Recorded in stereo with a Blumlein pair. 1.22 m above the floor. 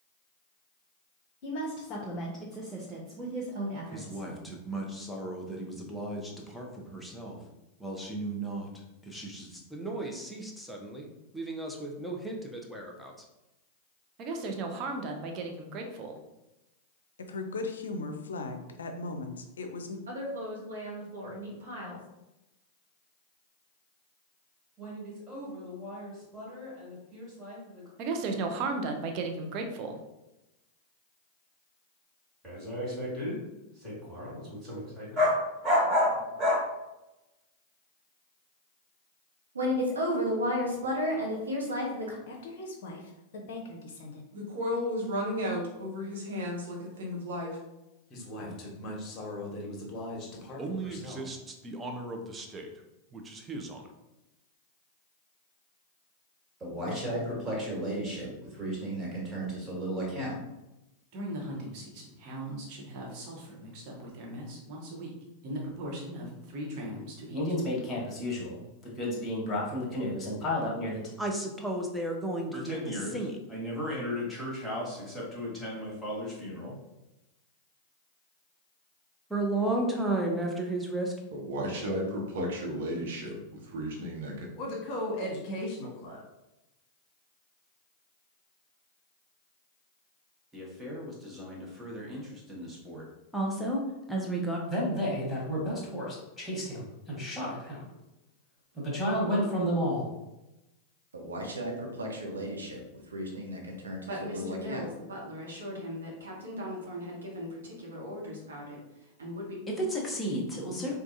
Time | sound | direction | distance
1.4 | a woman speaking | 50° left | 0.9 m
3.9 | a man speaking | straight ahead | 0.8 m
9.7 | a man speaking | 5° right | 0.7 m
14.2 | a woman speaking | 40° right | 0.6 m
17.2 | a woman speaking | 70° left | 0.5 m
20.1 | a woman speaking | 65° right | 0.8 m
24.8 | a woman speaking | 25° right | 1.8 m
28.0 | a woman speaking | 40° right | 0.6 m
32.4 | a man speaking | 15° right | 1.7 m
35.2 | a dog barking | 20° right | 1.9 m
39.5 | a woman speaking | 70° right | 0.8 m
42.3 | a woman speaking | 50° left | 0.7 m
44.3 | a woman speaking | 60° right | 1.1 m
48.1 | a man speaking | 25° left | 1.3 m
50.6 | a man speaking | 20° right | 0.6 m
56.6 | a man speaking | 25° right | 1.7 m
61.1 | a man speaking | 45° right | 1.1 m
67.3 | a man speaking | 15° left | 1.5 m
71.2 | a woman speaking | straight ahead | 0.6 m
72.5 | a man speaking | 5° right | 1.6 m
79.3 | a woman speaking | 10° right | 0.8 m
81.3 | a man speaking | 55° right | 1.0 m
84.6 | a woman speaking | 35° left | 1.6 m
90.5 | a man speaking | 15° right | 1.2 m
93.3 | a woman speaking | 5° right | 0.7 m
94.7 | a man speaking | 5° left | 1.5 m
101.1 | a man speaking | 70° right | 0.8 m
104.0 | a woman speaking | 65° right | 1.0 m
109.7 | a woman speaking | 5° left | 1.0 m